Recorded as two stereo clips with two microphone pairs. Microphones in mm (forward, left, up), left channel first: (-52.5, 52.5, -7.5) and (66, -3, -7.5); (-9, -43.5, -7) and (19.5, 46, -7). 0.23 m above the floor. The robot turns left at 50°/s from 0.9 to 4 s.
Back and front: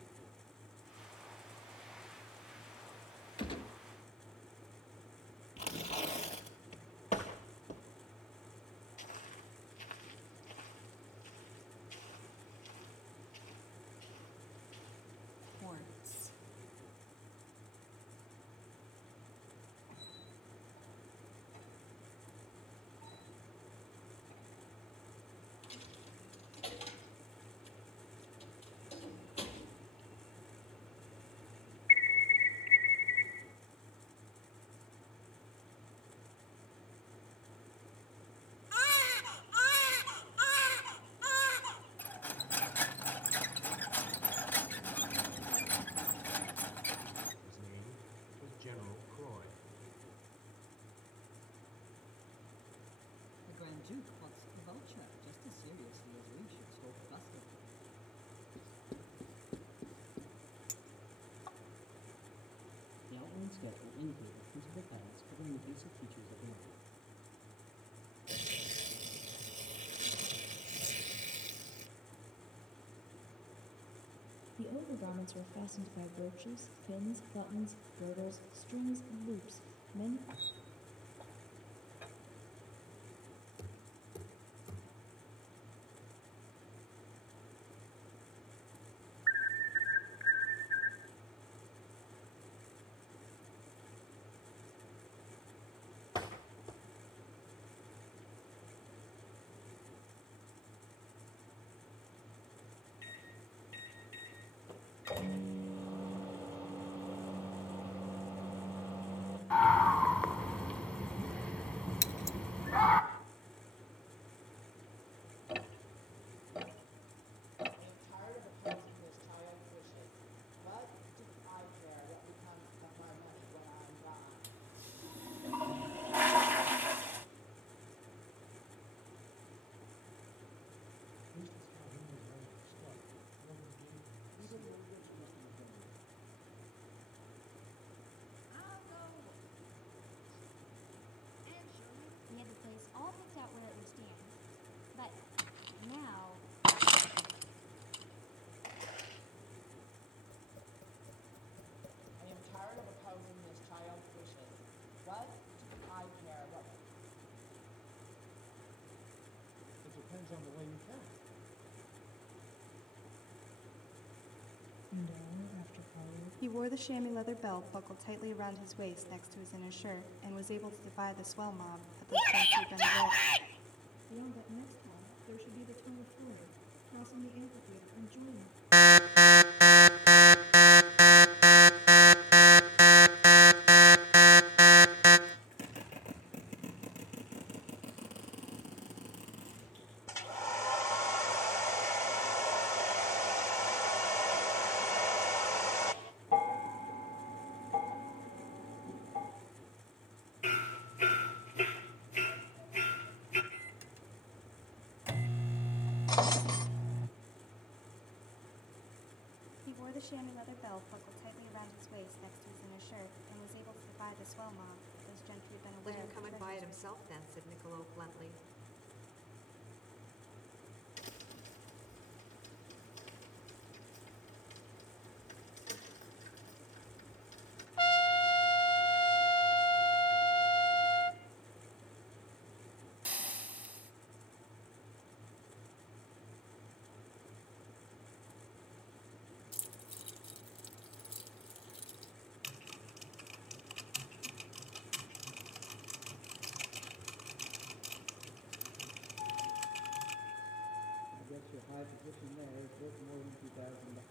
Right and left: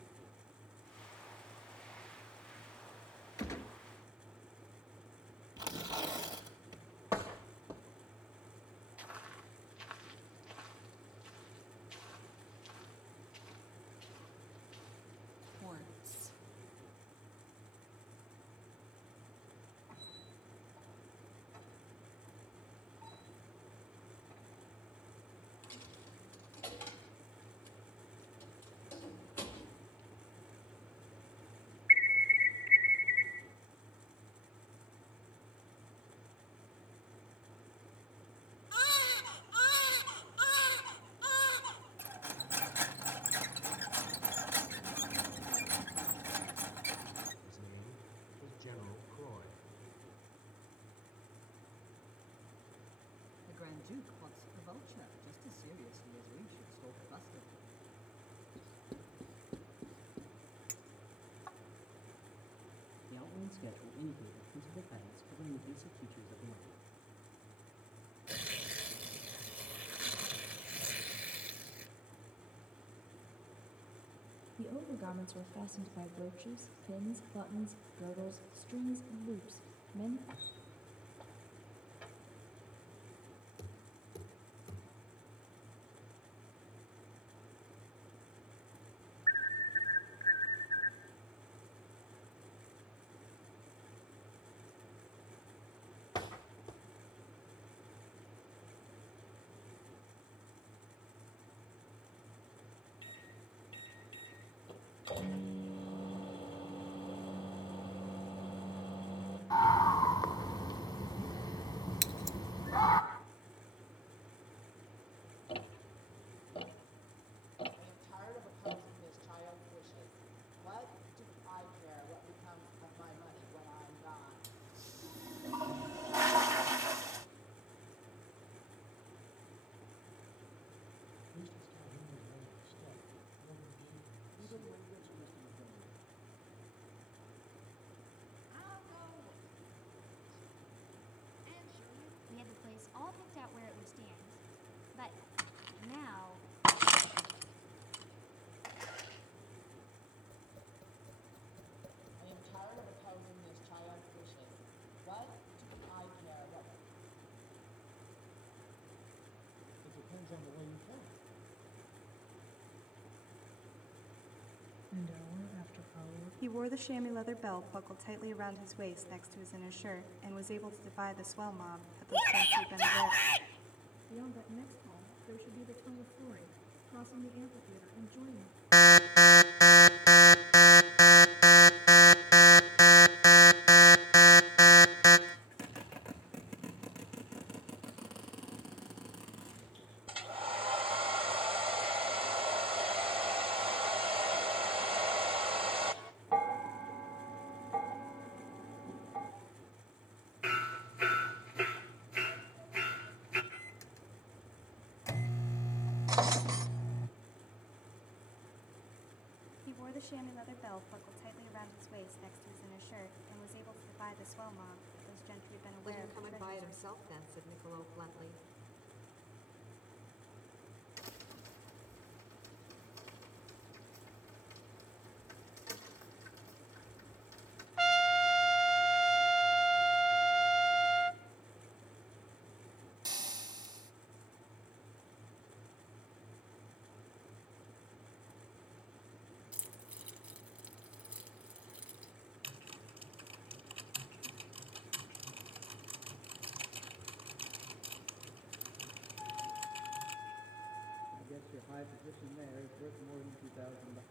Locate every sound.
3.4 s a gunshot: 155° right, 1.7 m; by 3.7 s 175° right, 1.7 m
5.6 s tearing paper: 120° left, 3 m
7.1 s a door slam: 135° left, 4 m
9.0 s footsteps: 145° left, 0.6 m; by 16.4 s 155° left, 9.5 m
15.4 s a woman speaking: 95° left, 2.0 m
19.9 s a squeak: 130° left, 8 m
25.6 s a dropped coin: 175° right, 3 m
31.9 s an alarm: 125° left, 4.5 m
38.7 s a baby crying: 135° right, 2 m
42.0 s cutlery clinking: 100° left, 0.6 m
47.4 s a man speaking: 140° right, 1.9 m
53.5 s a man speaking: 125° left, 2.5 m
58.5 s writing: 100° left, 1.7 m
60.7 s a clink: 170° right, 1.3 m
63.1 s a man speaking: 165° right, 1.9 m
68.3 s tearing paper: straight ahead, 0.6 m
74.6 s a woman speaking: 145° left, 5.5 m
80.3 s a squeak: 20° left, 1.0 m
83.6 s knocking: 155° right, 5.5 m
89.3 s an alarm: 135° right, 1.3 m
96.2 s a door slam: 155° right, 3 m
103.0 s a microwave: 140° right, 5 m
109.5 s a scream: 130° right, 1.5 m
112.0 s scissors: 165° left, 1.5 m
115.5 s ticking: 110° right, 1.1 m
117.8 s a woman speaking: 160° left, 8 m
124.4 s a toilet flushing: 40° left, 0.8 m
131.3 s a man speaking: 145° right, 6.5 m
134.3 s a man speaking: 140° left, 7 m
138.5 s a woman speaking: 100° left, 3 m
142.3 s a woman speaking: 165° left, 1.6 m
145.4 s crushing: 15° left, 1.1 m
148.6 s a camera shutter: 160° left, 9.5 m
150.3 s tapping: 155° left, 8.5 m
152.2 s a woman speaking: 140° right, 7.5 m
155.7 s a gunshot: 155° right, 6 m
159.8 s a woman speaking: 125° right, 5 m
164.9 s a woman speaking: 145° left, 4 m
166.4 s a woman speaking: 115° left, 1.9 m
172.1 s a shout: 140° right, 1.0 m
174.1 s a woman speaking: 140° left, 3.5 m
178.7 s an alarm: 85° right, 0.9 m
185.3 s a zipper: 170° left, 5.5 m
190.1 s a hair dryer: 85° left, 2 m
196.3 s a bell: 160° left, 3 m
200.4 s hammering: 150° left, 2.5 m
203.5 s a microwave: 85° right, 0.9 m
206.1 s a drawer: 105° left, 1.1 m
209.7 s a woman speaking: 160° right, 1.6 m
215.8 s a woman speaking: 60° left, 2 m
221.0 s a crack: 130° left, 3.5 m
227.8 s a trumpet: 160° left, 0.6 m
233.1 s frying: 50° left, 0.6 m
239.5 s keys jangling: 145° left, 1.2 m
242.4 s typing on a keyboard: 60° left, 1.8 m
249.2 s a flute: 170° right, 7 m
251.1 s a man speaking: 135° left, 4 m